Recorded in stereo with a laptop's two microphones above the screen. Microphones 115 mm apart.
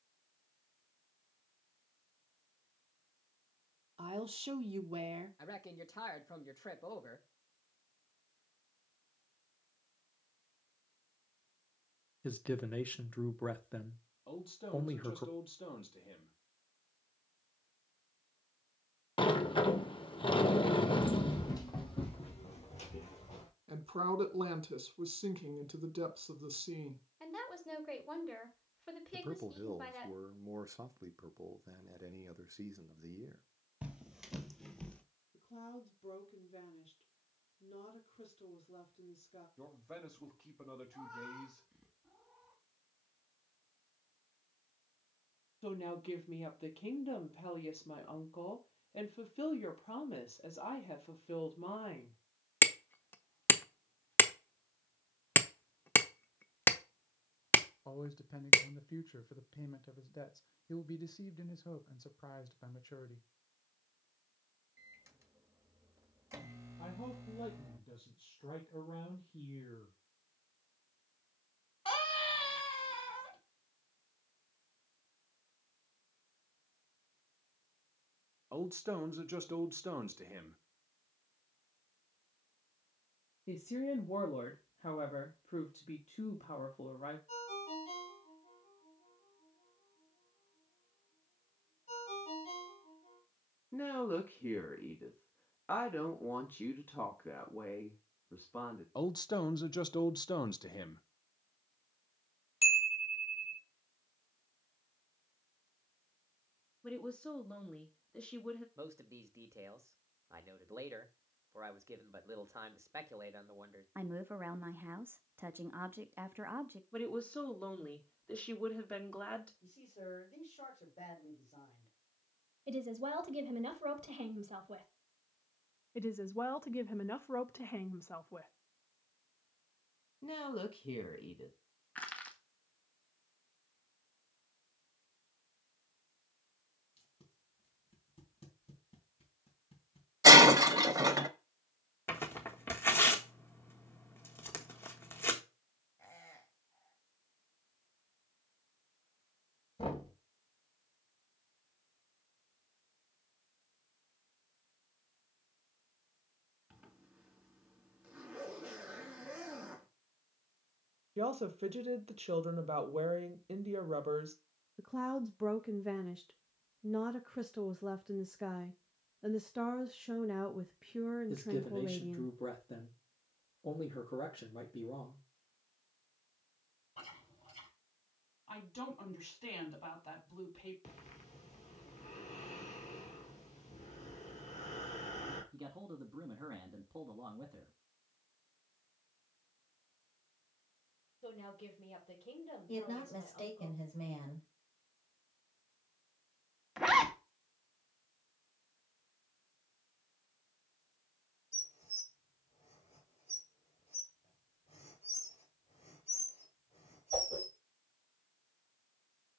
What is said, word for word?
I'll show you where. I reckon you're tired from your trip over. His divination drew breath then. Old stones Only are just old stones to him. And proud Atlantis was sinking into the depths of the sea. And that was no great wonder, for the pig the purple was eaten hills by that... were more softly purple than at any other season of the year. The clouds broke and vanished. Not a crystal was left in the sky. Your Venice will keep another two days. So now give me up the kingdom, Peleus my uncle, and fulfill your promise as I have fulfilled mine. Always depending on the future for the payment of his debts, he will be deceived in his hope and surprised by maturity. I hope lightning doesn't strike around here. Old stones are just old stones to him. The Assyrian warlord, however, proved to be too powerful a rival. Now look here, Edith. I don't want you to talk that way, responded. Old stones are just old stones to him. But it was so lonely that she would have... Most of these details, I noted later, for I was given but little time to speculate on the wonders. I move around my house, touching object after object. But it was so lonely that she would have been glad to... You see, sir, these sharks are badly designed. It is as well to give him enough rope to hang himself with. It is as well to give him enough rope to hang himself with. Now look here, Edith. He also fidgeted the children about wearing India rubbers. The clouds broke and vanished. Not a crystal was left in the sky, and the stars shone out with pure and His tranquil radiance. His divination drew breath then. Only her correction might be wrong. I don't understand about that blue paper. He got hold of the broom at her end and pulled along with her. So now give me up the kingdom. He had not mistaken his man.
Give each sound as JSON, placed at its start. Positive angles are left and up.
{"t": 4.0, "sound": "a woman speaking", "side_deg": -55, "distance_m": 0.8}
{"t": 5.4, "sound": "a man speaking", "side_deg": 30, "distance_m": 1.4}
{"t": 12.2, "sound": "a man speaking", "side_deg": 10, "distance_m": 0.8}
{"t": 14.3, "sound": "a man speaking", "side_deg": 50, "distance_m": 2.0}
{"t": 19.2, "sound": "a sliding door", "side_deg": 45, "distance_m": 0.6}
{"t": 21.0, "sound": "running footsteps", "side_deg": 10, "distance_m": 2.0}
{"t": 23.7, "sound": "a woman speaking", "side_deg": -55, "distance_m": 1.0}
{"t": 27.2, "sound": "a woman speaking", "side_deg": 5, "distance_m": 3.0}
{"t": 29.1, "sound": "a man speaking", "side_deg": -25, "distance_m": 0.7}
{"t": 33.8, "sound": "footsteps", "side_deg": -10, "distance_m": 1.1}
{"t": 35.3, "sound": "a woman speaking", "side_deg": 65, "distance_m": 2.5}
{"t": 39.6, "sound": "a man speaking", "side_deg": -5, "distance_m": 2.5}
{"t": 40.9, "sound": "a cat meowing", "side_deg": -5, "distance_m": 3.0}
{"t": 45.6, "sound": "a woman speaking", "side_deg": 55, "distance_m": 2.0}
{"t": 52.6, "sound": "hammering", "side_deg": 15, "distance_m": 0.7}
{"t": 57.9, "sound": "a man speaking", "side_deg": 35, "distance_m": 0.8}
{"t": 64.8, "sound": "a microwave", "side_deg": -25, "distance_m": 1.4}
{"t": 66.8, "sound": "a man speaking", "side_deg": 50, "distance_m": 1.8}
{"t": 71.8, "sound": "a scream", "side_deg": 50, "distance_m": 4.5}
{"t": 78.5, "sound": "a man speaking", "side_deg": -20, "distance_m": 1.1}
{"t": 83.5, "sound": "a woman speaking", "side_deg": 75, "distance_m": 1.2}
{"t": 87.3, "sound": "a ringtone", "side_deg": 80, "distance_m": 4.5}
{"t": 93.7, "sound": "a woman speaking", "side_deg": 15, "distance_m": 1.9}
{"t": 99.0, "sound": "a man speaking", "side_deg": 35, "distance_m": 0.6}
{"t": 102.6, "sound": "a chime", "side_deg": 55, "distance_m": 1.0}
{"t": 106.8, "sound": "a woman speaking", "side_deg": 10, "distance_m": 1.8}
{"t": 108.8, "sound": "a man speaking", "side_deg": -25, "distance_m": 1.3}
{"t": 114.0, "sound": "a woman speaking", "side_deg": -20, "distance_m": 0.9}
{"t": 116.9, "sound": "a woman speaking", "side_deg": 10, "distance_m": 2.5}
{"t": 119.6, "sound": "a man speaking", "side_deg": 85, "distance_m": 3.0}
{"t": 122.7, "sound": "a woman speaking", "side_deg": -80, "distance_m": 1.0}
{"t": 126.0, "sound": "a woman speaking", "side_deg": 20, "distance_m": 0.8}
{"t": 130.2, "sound": "a woman speaking", "side_deg": 50, "distance_m": 1.2}
{"t": 131.9, "sound": "crushing", "side_deg": 10, "distance_m": 1.5}
{"t": 137.0, "sound": "tape being pulled", "side_deg": 55, "distance_m": 3.5}
{"t": 140.2, "sound": "breaking glass", "side_deg": -30, "distance_m": 0.6}
{"t": 142.1, "sound": "tearing paper", "side_deg": 20, "distance_m": 1.5}
{"t": 146.0, "sound": "a squeak", "side_deg": 20, "distance_m": 2.5}
{"t": 149.8, "sound": "knocking", "side_deg": 55, "distance_m": 3.5}
{"t": 156.7, "sound": "a zipper", "side_deg": -10, "distance_m": 2.5}
{"t": 161.2, "sound": "a woman speaking", "side_deg": -65, "distance_m": 1.0}
{"t": 164.8, "sound": "a woman speaking", "side_deg": -5, "distance_m": 0.7}
{"t": 171.3, "sound": "a man speaking", "side_deg": 45, "distance_m": 2.0}
{"t": 177.0, "sound": "chewing", "side_deg": 80, "distance_m": 5.0}
{"t": 178.5, "sound": "a woman speaking", "side_deg": 70, "distance_m": 5.5}
{"t": 180.8, "sound": "breathing", "side_deg": 85, "distance_m": 2.0}
{"t": 185.5, "sound": "a man speaking", "side_deg": -30, "distance_m": 1.6}
{"t": 191.2, "sound": "a woman speaking", "side_deg": 75, "distance_m": 4.5}
{"t": 192.7, "sound": "a woman speaking", "side_deg": 85, "distance_m": 4.0}
{"t": 196.8, "sound": "a zipper", "side_deg": -5, "distance_m": 1.5}
{"t": 201.5, "sound": "dishes clattering", "side_deg": 70, "distance_m": 3.0}
{"t": 207.1, "sound": "a whoosh", "side_deg": 50, "distance_m": 3.5}